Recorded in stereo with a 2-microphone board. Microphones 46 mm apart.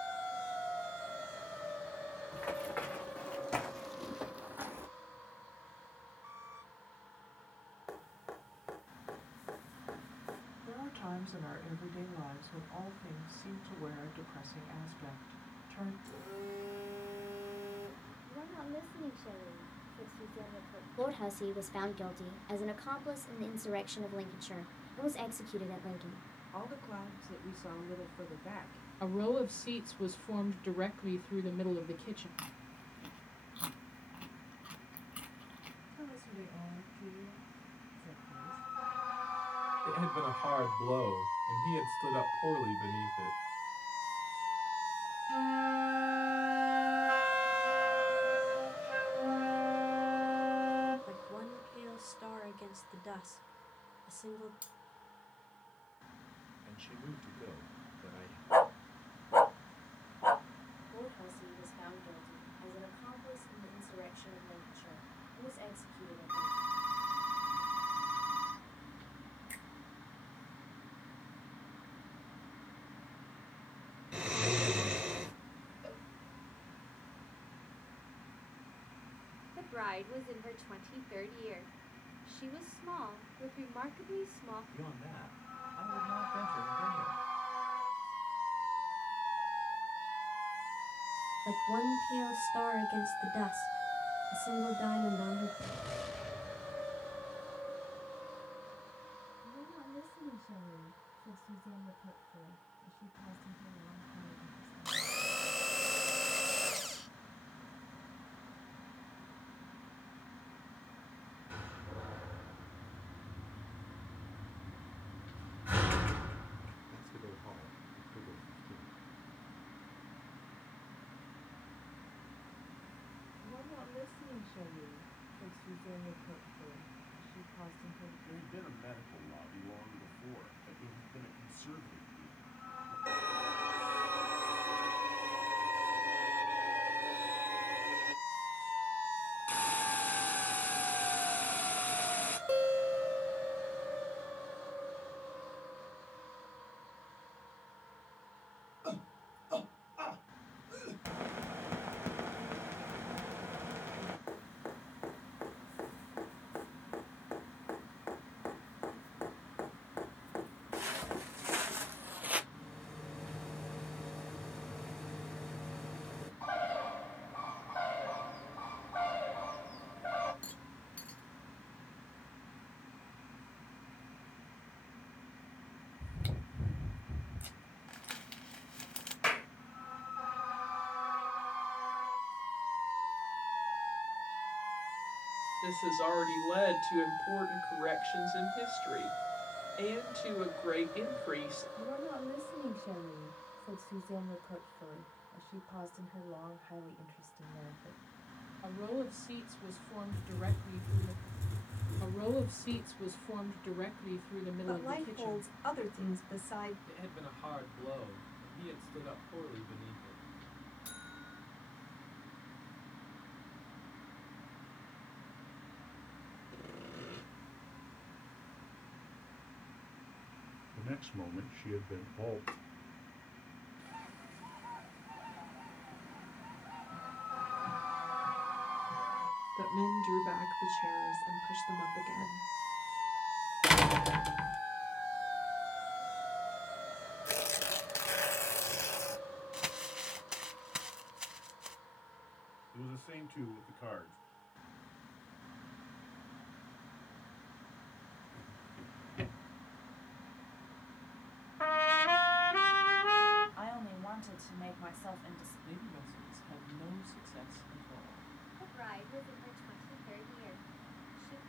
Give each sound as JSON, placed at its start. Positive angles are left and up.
{"t": 2.3, "sound": "running footsteps", "side_deg": 40, "distance_m": 1.7}
{"t": 6.2, "sound": "a squeak", "side_deg": -70, "distance_m": 0.6}
{"t": 7.9, "sound": "dripping", "side_deg": -5, "distance_m": 1.2}
{"t": 10.7, "sound": "a woman speaking", "side_deg": -30, "distance_m": 3.0}
{"t": 16.0, "sound": "a phone buzzing", "side_deg": -75, "distance_m": 2.5}
{"t": 18.3, "sound": "a woman speaking", "side_deg": -25, "distance_m": 0.9}
{"t": 21.0, "sound": "a woman speaking", "side_deg": -5, "distance_m": 0.9}
{"t": 26.5, "sound": "a woman speaking", "side_deg": 20, "distance_m": 0.8}
{"t": 29.0, "sound": "a woman speaking", "side_deg": 25, "distance_m": 0.9}
{"t": 32.4, "sound": "chewing", "side_deg": -25, "distance_m": 0.7}
{"t": 35.9, "sound": "a woman speaking", "side_deg": -60, "distance_m": 1.9}
{"t": 39.9, "sound": "a man speaking", "side_deg": -45, "distance_m": 1.7}
{"t": 45.3, "sound": "a flute", "side_deg": -25, "distance_m": 2.5}
{"t": 51.1, "sound": "a woman speaking", "side_deg": -10, "distance_m": 1.4}
{"t": 54.6, "sound": "cutlery clinking", "side_deg": -30, "distance_m": 0.8}
{"t": 56.6, "sound": "a man speaking", "side_deg": -20, "distance_m": 0.8}
{"t": 58.5, "sound": "a dog barking", "side_deg": 65, "distance_m": 1.4}
{"t": 60.9, "sound": "a woman speaking", "side_deg": 60, "distance_m": 1.9}
{"t": 66.3, "sound": "a phone ringing", "side_deg": -50, "distance_m": 1.5}
{"t": 69.5, "sound": "a finger snap", "side_deg": -40, "distance_m": 3.0}
{"t": 74.1, "sound": "snoring", "side_deg": -20, "distance_m": 1.6}
{"t": 75.8, "sound": "a cowbell", "side_deg": 5, "distance_m": 0.7}
{"t": 79.6, "sound": "a woman speaking", "side_deg": -25, "distance_m": 1.0}
{"t": 84.7, "sound": "a man speaking", "side_deg": 40, "distance_m": 1.3}
{"t": 91.5, "sound": "a woman speaking", "side_deg": -40, "distance_m": 1.6}
{"t": 95.6, "sound": "an explosion", "side_deg": 0, "distance_m": 0.7}
{"t": 99.4, "sound": "a woman speaking", "side_deg": -70, "distance_m": 3.0}
{"t": 104.8, "sound": "a blender", "side_deg": 0, "distance_m": 0.5}
{"t": 111.5, "sound": "a door slam", "side_deg": -40, "distance_m": 2.5}
{"t": 116.9, "sound": "a man speaking", "side_deg": -20, "distance_m": 1.2}
{"t": 123.4, "sound": "a woman speaking", "side_deg": 25, "distance_m": 1.7}
{"t": 128.2, "sound": "a man speaking", "side_deg": 40, "distance_m": 1.6}
{"t": 133.1, "sound": "a violin", "side_deg": -55, "distance_m": 0.6}
{"t": 139.5, "sound": "a hiss", "side_deg": 40, "distance_m": 0.7}
{"t": 142.5, "sound": "a guitar", "side_deg": -45, "distance_m": 1.0}
{"t": 148.8, "sound": "a shout", "side_deg": -45, "distance_m": 2.0}
{"t": 151.1, "sound": "a pop", "side_deg": -60, "distance_m": 1.1}
{"t": 154.3, "sound": "dripping", "side_deg": 55, "distance_m": 1.0}
{"t": 160.7, "sound": "footsteps", "side_deg": -60, "distance_m": 2.5}
{"t": 162.5, "sound": "a rattle", "side_deg": 10, "distance_m": 1.5}
{"t": 166.4, "sound": "a bird", "side_deg": 35, "distance_m": 1.6}
{"t": 170.4, "sound": "a rattle", "side_deg": 30, "distance_m": 0.5}
{"t": 176.0, "sound": "chewing", "side_deg": -45, "distance_m": 1.1}
{"t": 177.9, "sound": "crumpling", "side_deg": 20, "distance_m": 0.7}
{"t": 179.2, "sound": "a clap", "side_deg": 15, "distance_m": 1.3}
{"t": 185.6, "sound": "a woman speaking", "side_deg": 25, "distance_m": 1.8}
{"t": 191.8, "sound": "a woman speaking", "side_deg": -55, "distance_m": 2.0}
{"t": 198.6, "sound": "a woman speaking", "side_deg": -50, "distance_m": 2.5}
{"t": 200.1, "sound": "writing", "side_deg": -75, "distance_m": 1.1}
{"t": 202.0, "sound": "a woman speaking", "side_deg": 40, "distance_m": 1.3}
{"t": 204.7, "sound": "a woman speaking", "side_deg": 50, "distance_m": 1.7}
{"t": 206.9, "sound": "a man speaking", "side_deg": -15, "distance_m": 1.5}
{"t": 210.8, "sound": "a buzzer", "side_deg": -30, "distance_m": 1.3}
{"t": 216.5, "sound": "sawing", "side_deg": 55, "distance_m": 1.3}
{"t": 220.8, "sound": "a man speaking", "side_deg": -25, "distance_m": 1.1}
{"t": 222.5, "sound": "chopping", "side_deg": 35, "distance_m": 1.3}
{"t": 223.8, "sound": "a bird", "side_deg": -40, "distance_m": 2.5}
{"t": 229.6, "sound": "a woman speaking", "side_deg": 15, "distance_m": 0.9}
{"t": 233.6, "sound": "a door slam", "side_deg": -15, "distance_m": 0.5}
{"t": 237.2, "sound": "tearing paper", "side_deg": 70, "distance_m": 0.5}
{"t": 239.5, "sound": "crumpling", "side_deg": -15, "distance_m": 0.6}
{"t": 242.7, "sound": "a man speaking", "side_deg": 35, "distance_m": 1.7}
{"t": 248.3, "sound": "a drawer", "side_deg": -30, "distance_m": 1.7}
{"t": 251.6, "sound": "a trumpet", "side_deg": 55, "distance_m": 0.9}
{"t": 253.6, "sound": "a woman speaking", "side_deg": 30, "distance_m": 2.0}
{"t": 255.7, "sound": "a woman speaking", "side_deg": -45, "distance_m": 2.0}
{"t": 258.6, "sound": "a woman speaking", "side_deg": -25, "distance_m": 1.9}